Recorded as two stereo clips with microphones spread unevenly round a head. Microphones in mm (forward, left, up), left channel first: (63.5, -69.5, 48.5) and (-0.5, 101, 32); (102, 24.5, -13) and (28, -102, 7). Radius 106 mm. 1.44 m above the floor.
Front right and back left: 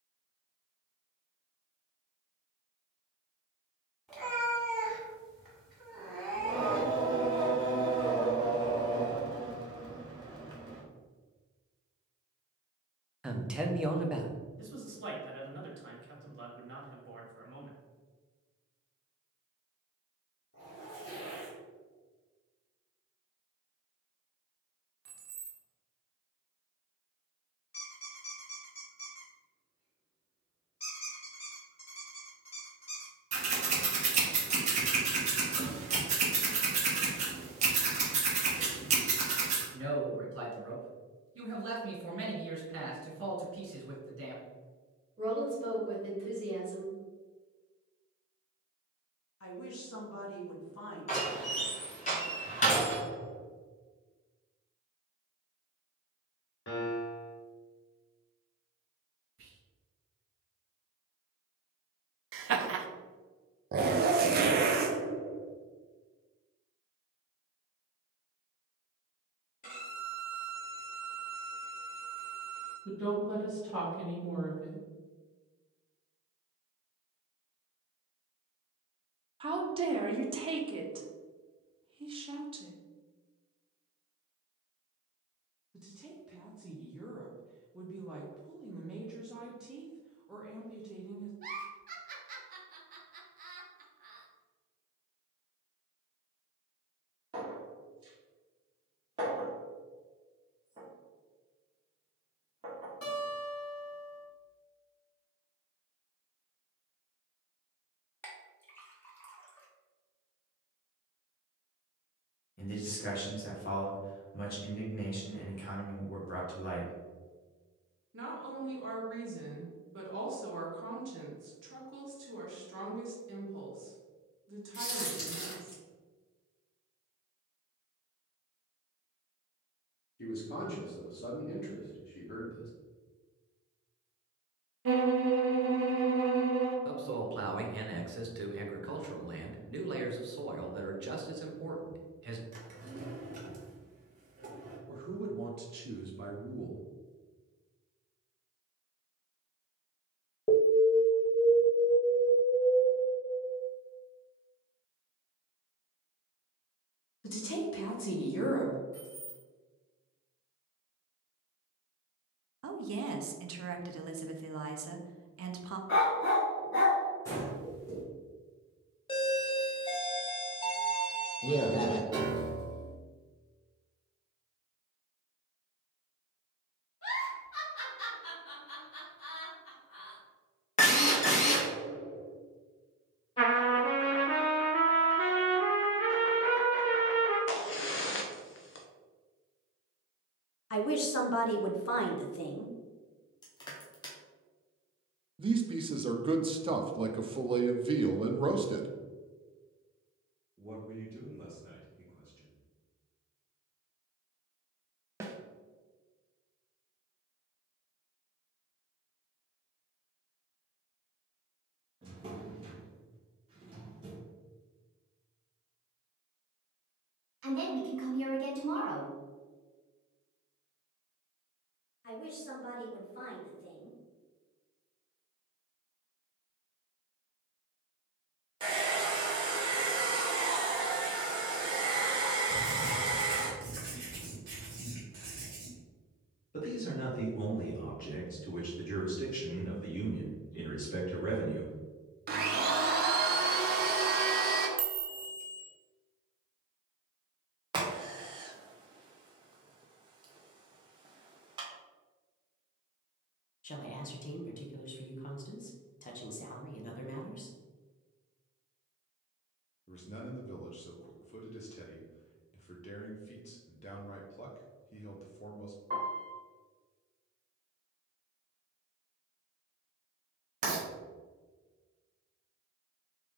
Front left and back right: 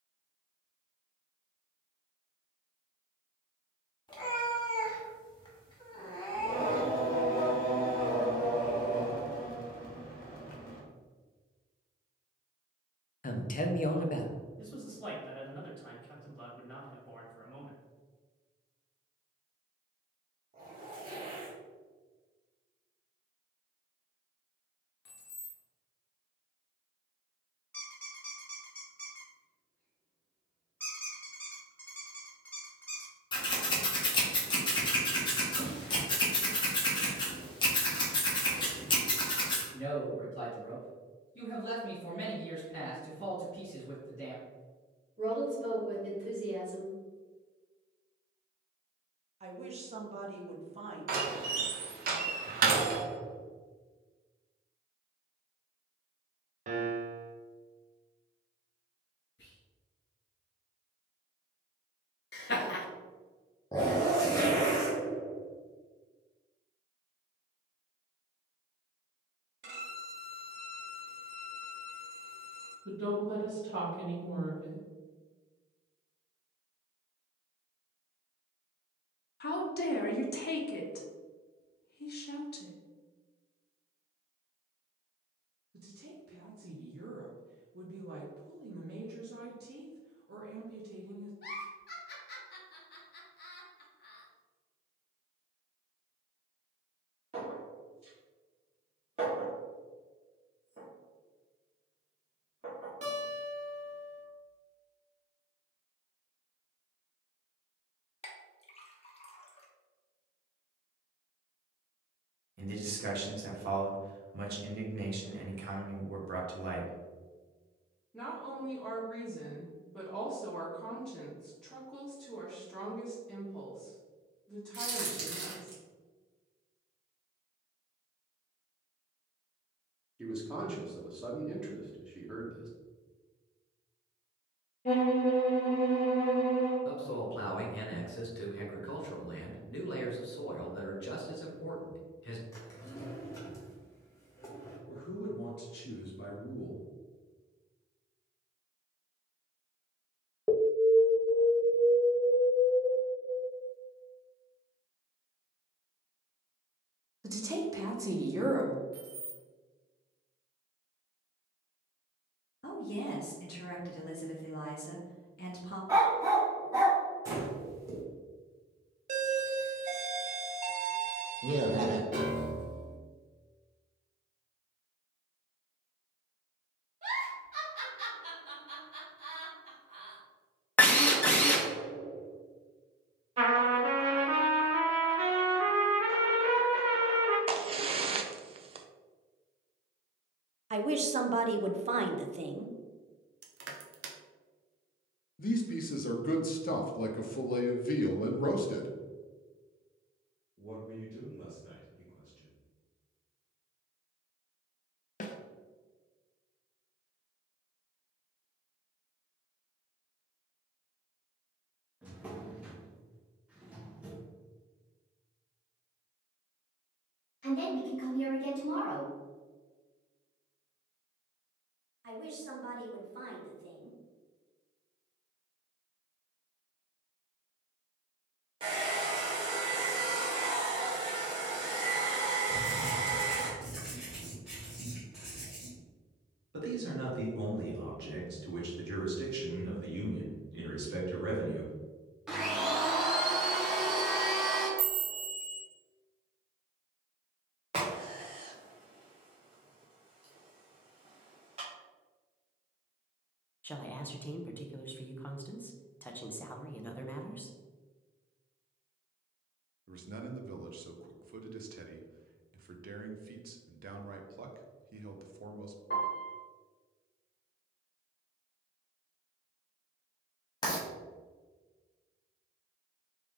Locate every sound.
4.1 s a cat meowing: 10° left, 1.5 m
6.3 s singing: 40° left, 1.1 m
13.2 s a man speaking: 25° left, 0.7 m
14.6 s a man speaking: 145° left, 1.5 m
20.5 s a zipper: 105° right, 1.9 m
25.1 s keys jangling: 75° left, 0.9 m
27.7 s a squeak: 20° right, 1.4 m
33.3 s scissors: 100° left, 0.9 m
39.7 s a man speaking: 115° left, 1.8 m
45.2 s a woman speaking: 175° left, 1.6 m
49.4 s a woman speaking: 70° right, 1.2 m
51.1 s a door slam: 125° right, 0.9 m
56.7 s a piano: 100° right, 0.9 m
59.4 s whispering: 100° left, 1.4 m
62.3 s laughter: 95° left, 0.6 m
63.7 s a zipper: 130° left, 0.7 m
69.6 s a violin: 120° right, 1.3 m
72.8 s a woman speaking: 170° right, 1.9 m
79.4 s a woman speaking: 45° left, 0.8 m
85.7 s a woman speaking: 165° right, 0.6 m
91.4 s a giggle: 65° left, 0.8 m
97.3 s a clink: straight behind, 1.5 m
103.0 s a guitar: 90° right, 1.7 m
108.2 s a clink: 10° left, 1.0 m
112.6 s a man speaking: 120° right, 0.8 m
118.1 s a woman speaking: 145° left, 1.3 m
124.7 s a crack: 120° right, 1.8 m
130.2 s a man speaking: 35° right, 1.2 m
134.8 s a violin: 120° left, 0.8 m
136.8 s a man speaking: 80° left, 1.0 m
142.5 s a drawer: 125° left, 0.7 m
144.9 s a man speaking: 85° left, 0.9 m
150.5 s an alarm: 30° right, 1.1 m
157.2 s a woman speaking: 50° right, 1.1 m
158.9 s keys jangling: 145° right, 1.4 m
162.6 s a woman speaking: 110° left, 0.7 m
165.9 s a dog barking: 60° right, 1.9 m
167.2 s breathing: 120° right, 1.1 m
169.1 s a doorbell: 125° right, 0.5 m
172.1 s a piano: straight behind, 0.8 m
177.0 s a giggle: 85° right, 2.0 m
180.8 s a drill: 25° right, 1.1 m
183.4 s a trumpet: 125° right, 1.5 m
187.5 s a crack: 80° right, 0.5 m
190.7 s a woman speaking: 75° right, 0.7 m
193.4 s crushing: 140° right, 0.6 m
195.4 s a man speaking: 50° left, 0.6 m
200.6 s a man speaking: 170° right, 1.1 m
205.2 s a snare drum: 35° left, 0.5 m
212.0 s a drawer: 170° left, 0.6 m
217.4 s a woman speaking: 115° left, 1.8 m
222.0 s a woman speaking: 120° right, 1.7 m
228.6 s a hair dryer: 170° left, 0.8 m
232.5 s writing: 160° left, 1.6 m
236.5 s a man speaking: 120° right, 1.6 m
242.3 s a blender: 150° left, 0.7 m
244.8 s a chime: 170° left, 0.6 m
247.7 s a crack: 175° left, 0.7 m
253.6 s a woman speaking: 20° right, 0.7 m
259.9 s a man speaking: 125° right, 0.6 m
265.9 s a piano: 65° left, 1.3 m
270.6 s writing: 110° left, 1.4 m